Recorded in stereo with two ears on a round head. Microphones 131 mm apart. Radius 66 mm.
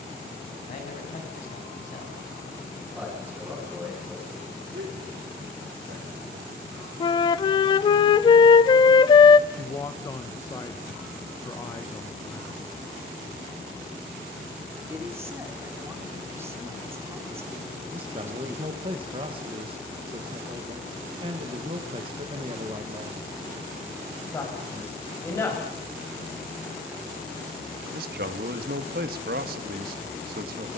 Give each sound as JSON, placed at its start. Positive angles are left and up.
{"t": 0.7, "sound": "a man speaking", "side_deg": 50, "distance_m": 7.5}
{"t": 3.0, "sound": "a man speaking", "side_deg": -5, "distance_m": 8.5}
{"t": 4.7, "sound": "a man speaking", "side_deg": -80, "distance_m": 5.0}
{"t": 7.0, "sound": "a flute", "side_deg": 30, "distance_m": 0.8}
{"t": 9.5, "sound": "a man speaking", "side_deg": 20, "distance_m": 1.3}
{"t": 14.9, "sound": "a woman speaking", "side_deg": -20, "distance_m": 4.0}
{"t": 17.9, "sound": "a man speaking", "side_deg": -40, "distance_m": 1.6}
{"t": 24.3, "sound": "a man speaking", "side_deg": 20, "distance_m": 7.0}
{"t": 27.9, "sound": "a man speaking", "side_deg": -65, "distance_m": 1.4}